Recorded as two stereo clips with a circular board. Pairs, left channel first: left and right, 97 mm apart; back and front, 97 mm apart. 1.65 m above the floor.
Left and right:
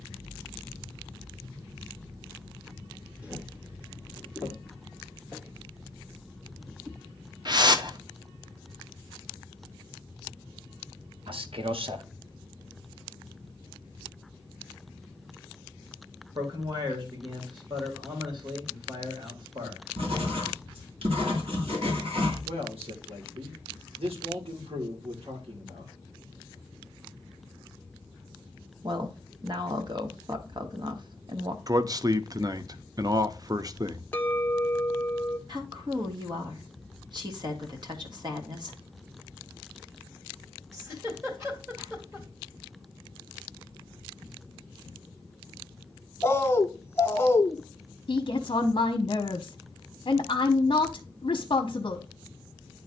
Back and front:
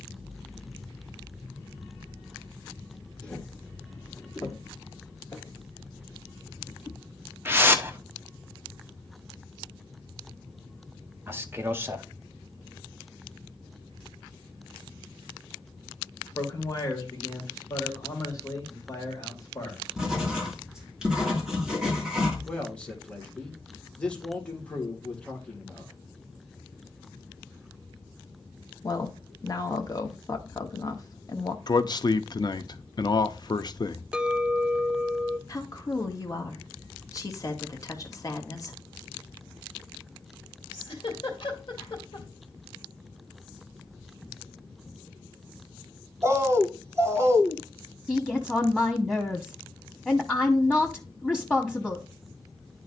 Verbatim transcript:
Asquerosa. Broken wires began to sputter ominously and fire out sparks. Well, said Blakesley, this won't improve with talking about it. Well, now I'll go fuck Falcon off and walk towards sleep tonight and off first thing. How cruel you are, she said with a touch of sadness. Oh, oh! He gets on my nerves, and I'm not responsible.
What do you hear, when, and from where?
3.2 s footsteps: 125° right, 1.6 m; by 7.0 s 150° right, 3 m
7.5 s a whoosh: 65° right, 0.7 m
11.3 s a man speaking: 70° right, 0.9 m
16.4 s a man speaking: 130° right, 2 m
20.0 s writing: 85° right, 1.9 m
22.4 s a man speaking: 105° right, 1.8 m
28.8 s a woman speaking: 130° right, 1.1 m
31.7 s a man speaking: 140° right, 0.6 m
34.1 s a clink: 60° left, 0.6 m
35.5 s a woman speaking: 130° right, 1.6 m
40.7 s a giggle: 150° right, 2 m
46.2 s a bird: 40° left, 0.9 m
48.1 s a woman speaking: 100° left, 0.9 m